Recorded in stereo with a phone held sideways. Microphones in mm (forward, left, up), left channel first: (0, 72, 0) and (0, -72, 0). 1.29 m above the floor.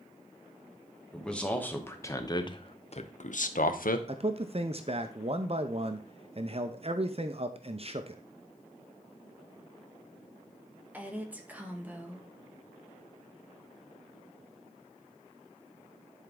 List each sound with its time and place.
1.1 s a man speaking: 5° left (ahead or behind), 1.4 m; by 4.0 s 80° left, 1.0 m
4.1 s a man speaking: 45° right (ahead or behind), 0.7 m
10.9 s a woman speaking: 10° right (ahead or behind), 1.6 m